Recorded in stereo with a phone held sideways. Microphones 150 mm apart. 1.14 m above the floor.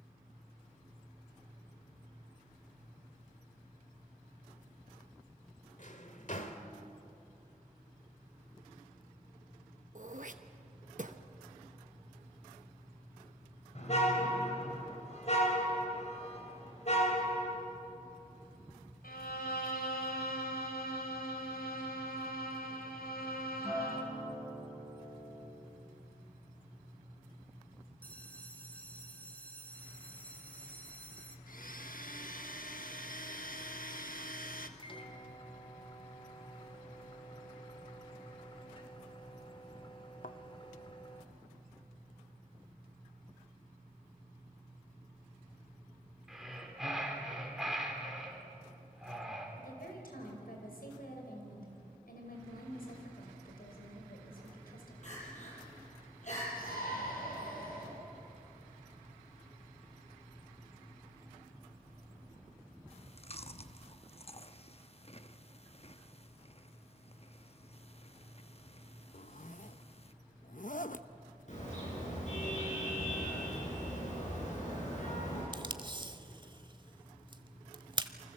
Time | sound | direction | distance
5.8 | a drawer | 55° left (ahead or behind) | 1.8 m
9.9 | throat clearing | 60° right (ahead or behind) | 1.1 m
13.8 | a car horn | 50° left (ahead or behind) | 3.5 m
19.0 | a violin | 80° left | 3 m
23.6 | a guitar | centre (ahead or behind) | 9 m
28.0 | a bell | 10° left (ahead or behind) | 1.8 m
31.5 | a blender | 70° left (ahead or behind) | 1.3 m
34.8 | a microwave | 35° left (ahead or behind) | 2.5 m
40.2 | a thud | 65° left (ahead or behind) | 1.1 m
46.3 | breathing | centre (ahead or behind) | 4 m
49.6 | a woman speaking | 75° left (ahead or behind) | 5.5 m
55.0 | crying | 50° left (ahead or behind) | 7.5 m
56.5 | a shout | 70° left (ahead or behind) | 8.5 m
62.9 | chewing | 40° left (ahead or behind) | 0.8 m
69.1 | a zipper | 60° left (ahead or behind) | 0.7 m
71.5 | a car horn | 50° left (ahead or behind) | 10 m
75.5 | tape being pulled | 30° right (ahead or behind) | 1.0 m